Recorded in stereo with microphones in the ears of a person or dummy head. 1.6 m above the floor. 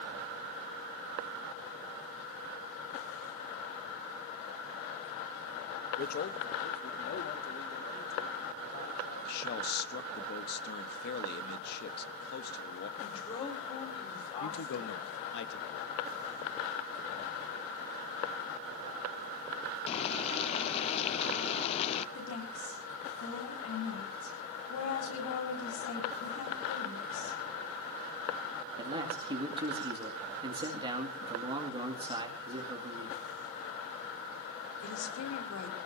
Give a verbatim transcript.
Shell struck the boat's stern fairly amidships, close to the walking trail. You two go north. I take it. The decks, full and light, whereas we've already sailed without wings. At last he went to his easel and sat down with a long drawn sigh as if of relief. It is very bright.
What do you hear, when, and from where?
6.0 s a man speaking: 50° left (ahead or behind), 1.0 m
9.2 s a man speaking: 60° left (ahead or behind), 1.2 m
13.0 s a woman speaking: 35° left (ahead or behind), 5.5 m
14.4 s a man speaking: 70° left (ahead or behind), 1.4 m
19.9 s boiling: 35° left (ahead or behind), 1.0 m
22.1 s a woman speaking: 75° left (ahead or behind), 9 m
28.8 s a man speaking: 30° right (ahead or behind), 2.5 m
34.8 s a woman speaking: 85° left, 3 m